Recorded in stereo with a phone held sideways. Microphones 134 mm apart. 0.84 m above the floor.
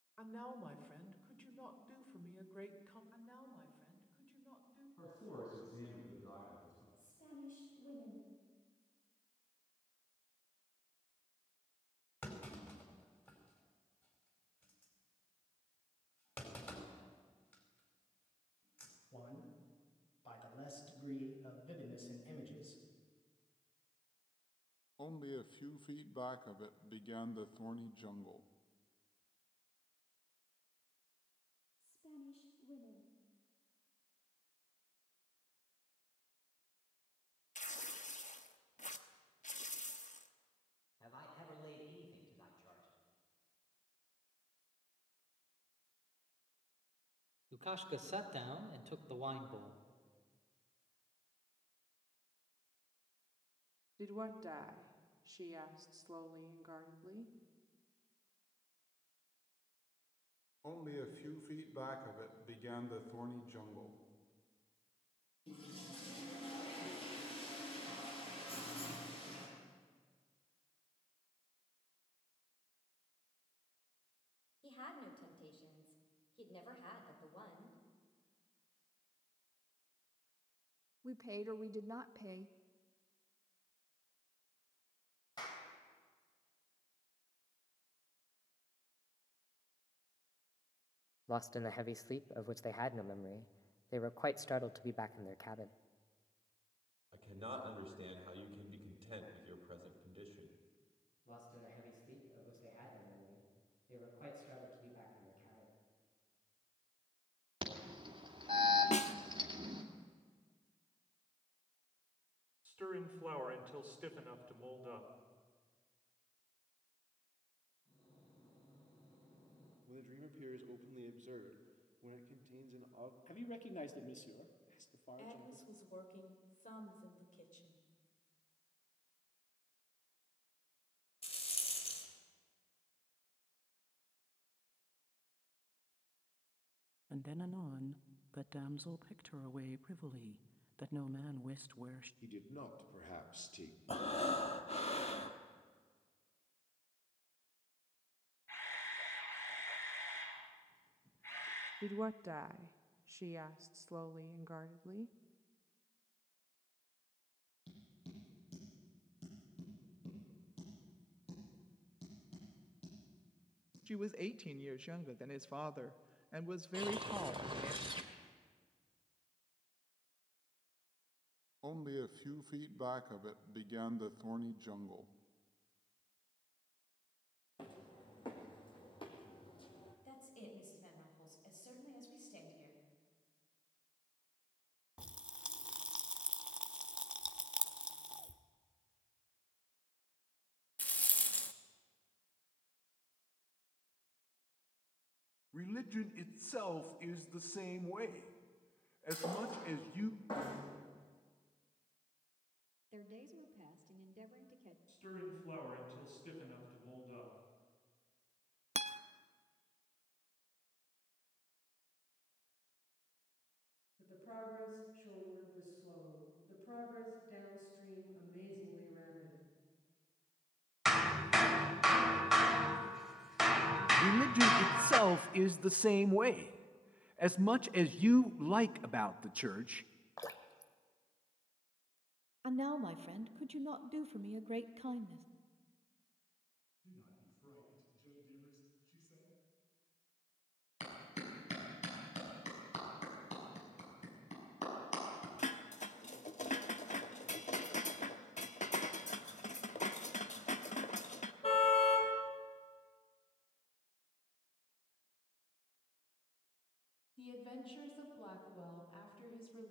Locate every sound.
0.2 s a woman speaking: 10° left (ahead or behind), 3 m
3.1 s a woman speaking: 10° left (ahead or behind), 4.5 m
5.0 s a man speaking: 30° left (ahead or behind), 9 m
7.0 s a woman speaking: 85° left, 4.5 m
12.2 s a clunk: 15° left (ahead or behind), 5 m
19.1 s a man speaking: 45° left (ahead or behind), 5.5 m
25.0 s a man speaking: 40° left (ahead or behind), 0.8 m
31.8 s a woman speaking: 50° left (ahead or behind), 2 m
37.5 s tearing paper: 70° left (ahead or behind), 1.1 m
41.0 s a man speaking: 35° left (ahead or behind), 4 m
47.5 s a man speaking: 60° right (ahead or behind), 2 m
54.0 s a woman speaking: 30° right (ahead or behind), 1.7 m
60.6 s a man speaking: 20° left (ahead or behind), 3 m
65.5 s a toilet flushing: 45° left (ahead or behind), 7.5 m
68.5 s writing: 50° left (ahead or behind), 10 m
74.6 s a woman speaking: 45° left (ahead or behind), 4 m
81.0 s a woman speaking: 25° right (ahead or behind), 0.8 m
85.4 s a clap: 35° left (ahead or behind), 4 m
91.3 s a man speaking: 25° left (ahead or behind), 0.6 m
97.1 s a man speaking: 45° right (ahead or behind), 2.5 m
101.2 s a man speaking: 85° left, 10 m
107.6 s an alarm: 40° right (ahead or behind), 2.5 m
108.9 s a snare drum: 60° left (ahead or behind), 0.9 m
112.7 s a man speaking: 10° right (ahead or behind), 3.5 m
117.8 s breathing: 45° left (ahead or behind), 9.5 m
119.9 s a man speaking: 70° right (ahead or behind), 2.5 m
123.3 s a man speaking: 70° left (ahead or behind), 1.9 m
125.2 s a woman speaking: 80° left, 3.5 m
131.2 s a rattle: 50° left (ahead or behind), 2.5 m
137.1 s a woman speaking: 15° right (ahead or behind), 0.6 m
142.2 s a man speaking: 75° left (ahead or behind), 1.9 m
143.9 s breathing: 55° left (ahead or behind), 1.3 m
148.5 s a camera shutter: 20° left (ahead or behind), 3 m
151.8 s a woman speaking: 25° right (ahead or behind), 0.5 m
157.7 s tapping: 50° left (ahead or behind), 9 m
163.9 s a woman speaking: 10° right (ahead or behind), 0.6 m
166.7 s a whoosh: 40° right (ahead or behind), 1.7 m
171.6 s a man speaking: 35° right (ahead or behind), 0.6 m
177.6 s footsteps: 35° left (ahead or behind), 4 m; by 179.9 s 45° left (ahead or behind), 2 m
180.1 s a woman speaking: 80° left, 5.5 m
185.0 s a pop: 5° right (ahead or behind), 1.0 m
190.8 s a rattle: 10° left (ahead or behind), 1.0 m
195.5 s a man speaking: 15° left (ahead or behind), 1.4 m
199.1 s a thud: 40° left (ahead or behind), 8.5 m
202.9 s a woman speaking: 75° right (ahead or behind), 1.9 m
204.9 s a man speaking: 70° left (ahead or behind), 7 m
208.8 s a guitar: 60° right (ahead or behind), 0.6 m
214.0 s a woman speaking: 80° left, 6 m
220.8 s hammering: 5° right (ahead or behind), 1.8 m
224.0 s a man speaking: 10° right (ahead or behind), 0.6 m
230.2 s dripping: 25° left (ahead or behind), 1.1 m
232.4 s a woman speaking: 55° right (ahead or behind), 1.1 m
236.8 s a man speaking: 30° left (ahead or behind), 9.5 m
240.8 s a clap: 65° left (ahead or behind), 5.5 m
245.4 s dishes clattering: 70° left (ahead or behind), 1.0 m
251.4 s a car horn: 50° left (ahead or behind), 5.5 m
257.2 s a woman speaking: 45° left (ahead or behind), 5.5 m